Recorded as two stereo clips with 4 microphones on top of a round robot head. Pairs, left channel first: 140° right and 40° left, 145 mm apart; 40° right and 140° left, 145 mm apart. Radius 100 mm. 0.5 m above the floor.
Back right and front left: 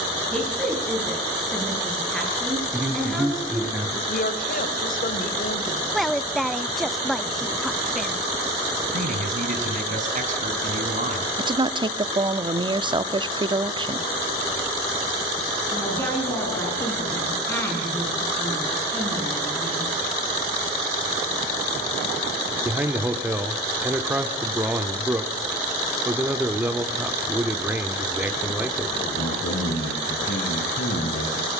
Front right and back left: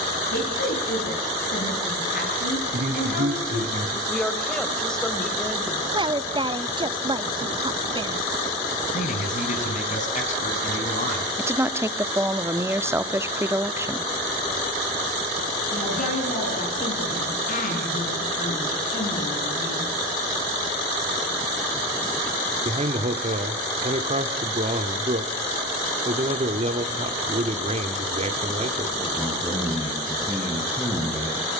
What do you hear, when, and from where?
0.3 s a woman speaking: 55° right, 8.5 m
2.7 s a man speaking: 125° left, 4.5 m
4.1 s a woman speaking: 125° right, 3 m
5.9 s a woman speaking: 130° left, 1.1 m
8.9 s a man speaking: straight ahead, 5 m
11.4 s a woman speaking: 75° left, 0.9 m
15.7 s a woman speaking: 65° right, 8.5 m
22.6 s a man speaking: 115° left, 1.6 m
29.2 s a man speaking: 135° right, 7 m